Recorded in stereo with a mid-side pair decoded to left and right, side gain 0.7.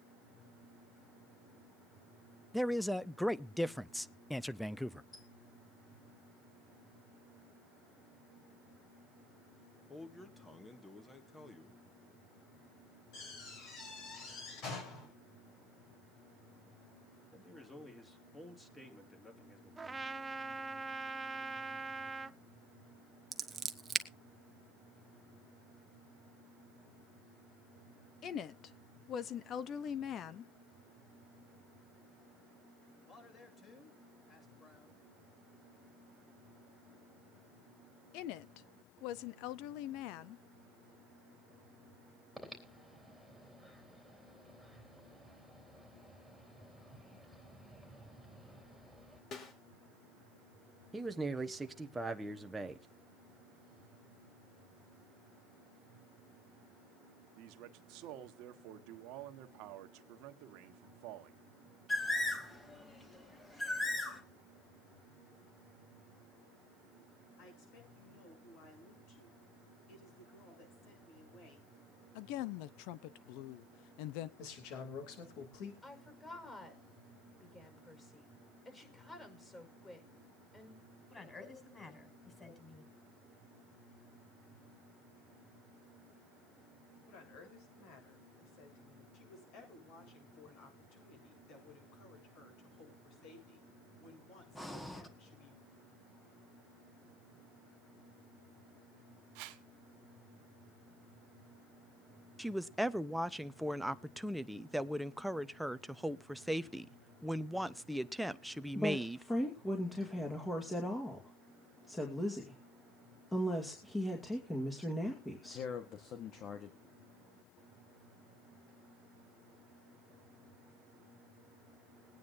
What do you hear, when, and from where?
2.5 s a man speaking: 5° left, 0.6 m
5.1 s a squeak: 20° left, 2.5 m
9.9 s a man speaking: 15° left, 1.8 m
13.1 s a door slam: 60° left, 7 m
17.3 s a man speaking: 15° left, 2.5 m
19.8 s a trumpet: 10° right, 0.6 m
23.3 s scissors: 20° right, 1.0 m
28.2 s a woman speaking: 45° left, 0.7 m
33.1 s a man speaking: 35° left, 7.5 m
38.1 s a woman speaking: 65° left, 0.6 m
42.4 s breathing: 5° left, 3.5 m
49.3 s a snare drum: 45° left, 3.5 m
50.9 s a man speaking: 10° right, 1.2 m
57.4 s a man speaking: 60° right, 1.5 m
61.9 s a bird: 20° left, 2.5 m
67.4 s a woman speaking: 65° left, 8.5 m
72.2 s a woman speaking: 70° left, 0.7 m
74.4 s a man speaking: 65° left, 3 m
75.8 s a woman speaking: 20° left, 5 m
81.1 s a woman speaking: 20° left, 6 m
87.1 s a woman speaking: 70° left, 4 m
89.1 s a woman speaking: 60° left, 8.5 m
94.5 s breathing: 10° left, 1.6 m
99.3 s a whoosh: 70° right, 1.0 m
102.4 s a woman speaking: straight ahead, 0.8 m
108.8 s a woman speaking: 15° left, 2.5 m
115.5 s a man speaking: 50° left, 1.3 m